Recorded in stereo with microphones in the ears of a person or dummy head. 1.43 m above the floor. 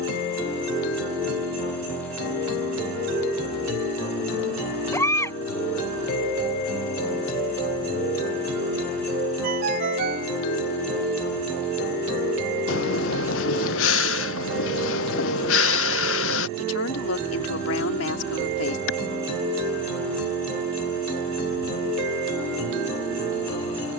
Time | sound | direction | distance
4.9 | a baby crying | 20° left (ahead or behind) | ?
9.4 | a ringtone | 55° right (ahead or behind) | ?
12.7 | breathing | 70° left (ahead or behind) | ?
16.6 | a woman speaking | 85° left | ?
18.9 | a clap | 70° left (ahead or behind) | ?